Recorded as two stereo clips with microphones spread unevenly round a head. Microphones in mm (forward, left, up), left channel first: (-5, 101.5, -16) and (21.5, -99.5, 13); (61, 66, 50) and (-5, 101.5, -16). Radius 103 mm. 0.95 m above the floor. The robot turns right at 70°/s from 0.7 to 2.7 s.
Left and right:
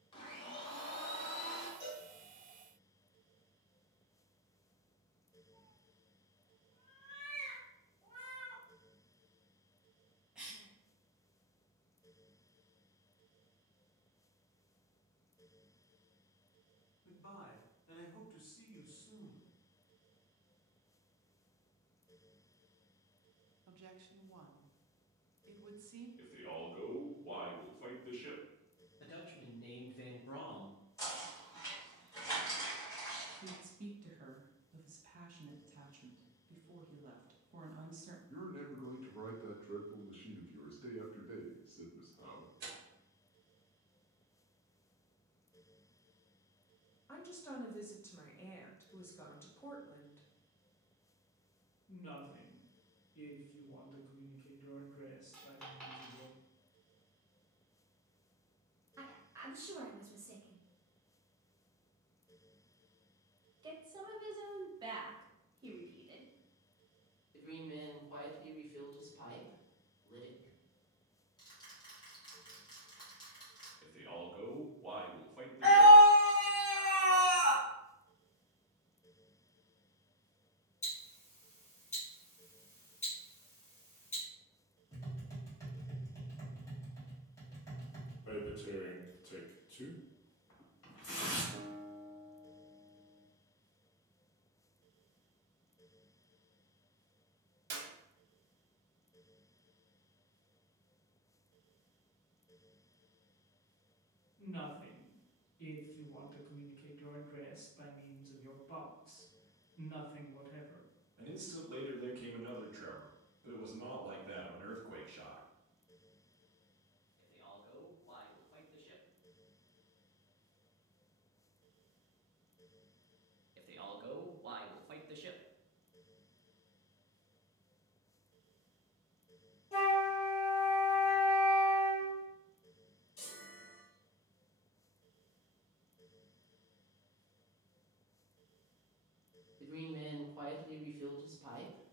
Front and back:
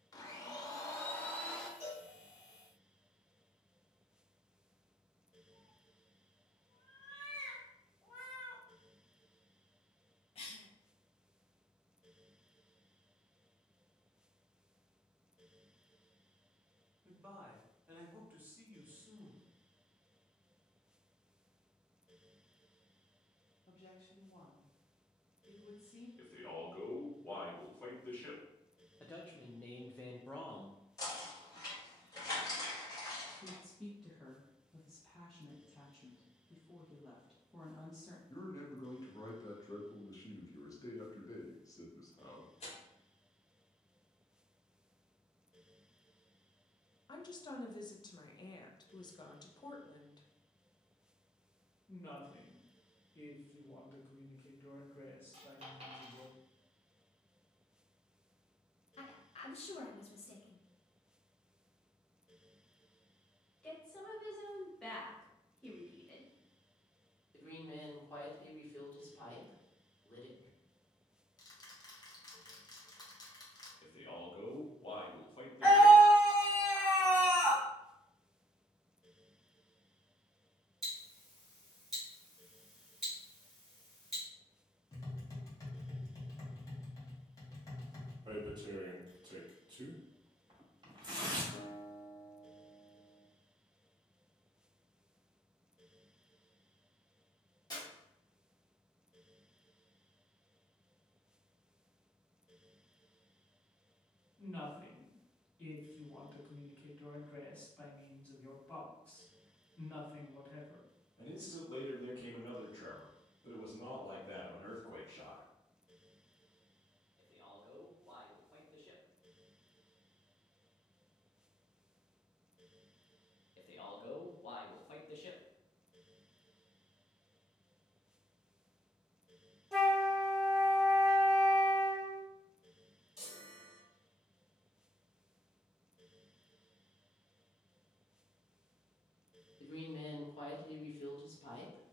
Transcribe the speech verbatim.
Goodbye, and I hope to see you soon. Objection one. It would seem... If they all go, why will fight the ship? A Dutchman named Van Braam. He would speak to her of his passionate attachment before he left for an uncertain... You're never going to ride that dreadful machine of yours day after day, said Miss Howe. I'm just on a visit to my aunt, who has gone to Portland. Nothing. If you want to communicate your address, I need to go. I, I'm sure I was mistaken. Get some of his own back, he repeated. The green man quietly refilled his pipe, lit it. If they all go, why will fight the ship? Presbyterian, take two. Nothing. If you want to communicate your address by means of your box. Nothing whatever. An instant later there came another tremor, but it was not like that of an earthquake shock. Why will fight the ship? If they all go, why will fight the ship? The green man quietly refilled his pipe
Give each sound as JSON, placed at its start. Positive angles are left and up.
{"t": 0.1, "sound": "a blender", "azimuth_deg": 55, "distance_m": 0.7}
{"t": 1.8, "sound": "a cowbell", "azimuth_deg": -20, "distance_m": 1.8}
{"t": 5.5, "sound": "a cat meowing", "azimuth_deg": 30, "distance_m": 1.8}
{"t": 10.3, "sound": "a cough", "azimuth_deg": 10, "distance_m": 0.5}
{"t": 17.1, "sound": "a man speaking", "azimuth_deg": 95, "distance_m": 1.2}
{"t": 23.7, "sound": "a woman speaking", "azimuth_deg": -85, "distance_m": 0.5}
{"t": 26.2, "sound": "a man speaking", "azimuth_deg": 50, "distance_m": 1.7}
{"t": 29.0, "sound": "a man speaking", "azimuth_deg": 70, "distance_m": 0.6}
{"t": 31.0, "sound": "knocking", "azimuth_deg": 25, "distance_m": 1.8}
{"t": 33.4, "sound": "a woman speaking", "azimuth_deg": -135, "distance_m": 0.7}
{"t": 38.3, "sound": "a man speaking", "azimuth_deg": 40, "distance_m": 1.1}
{"t": 42.6, "sound": "tearing paper", "azimuth_deg": -60, "distance_m": 1.1}
{"t": 47.1, "sound": "a woman speaking", "azimuth_deg": 50, "distance_m": 0.6}
{"t": 51.9, "sound": "a woman speaking", "azimuth_deg": 80, "distance_m": 0.8}
{"t": 55.3, "sound": "a dropped coin", "azimuth_deg": -165, "distance_m": 0.9}
{"t": 59.0, "sound": "a woman speaking", "azimuth_deg": 0, "distance_m": 0.6}
{"t": 63.6, "sound": "a woman speaking", "azimuth_deg": -155, "distance_m": 0.8}
{"t": 67.3, "sound": "a woman speaking", "azimuth_deg": 65, "distance_m": 1.9}
{"t": 70.4, "sound": "ticking", "azimuth_deg": 40, "distance_m": 1.1}
{"t": 73.8, "sound": "a man speaking", "azimuth_deg": 10, "distance_m": 1.1}
{"t": 75.6, "sound": "a scream", "azimuth_deg": 80, "distance_m": 1.7}
{"t": 80.8, "sound": "ticking", "azimuth_deg": 40, "distance_m": 1.5}
{"t": 84.9, "sound": "tapping", "azimuth_deg": 20, "distance_m": 1.3}
{"t": 88.2, "sound": "tearing paper", "azimuth_deg": 125, "distance_m": 1.4}
{"t": 91.5, "sound": "a guitar", "azimuth_deg": -15, "distance_m": 0.5}
{"t": 97.7, "sound": "a clap", "azimuth_deg": -105, "distance_m": 0.8}
{"t": 104.4, "sound": "a woman speaking", "azimuth_deg": 50, "distance_m": 1.9}
{"t": 111.2, "sound": "a man speaking", "azimuth_deg": -100, "distance_m": 1.0}
{"t": 117.2, "sound": "a man speaking", "azimuth_deg": 65, "distance_m": 1.8}
{"t": 123.6, "sound": "a man speaking", "azimuth_deg": -45, "distance_m": 0.6}
{"t": 129.7, "sound": "a flute", "azimuth_deg": 35, "distance_m": 0.7}
{"t": 133.2, "sound": "a chime", "azimuth_deg": 80, "distance_m": 1.9}
{"t": 139.6, "sound": "a woman speaking", "azimuth_deg": -5, "distance_m": 0.7}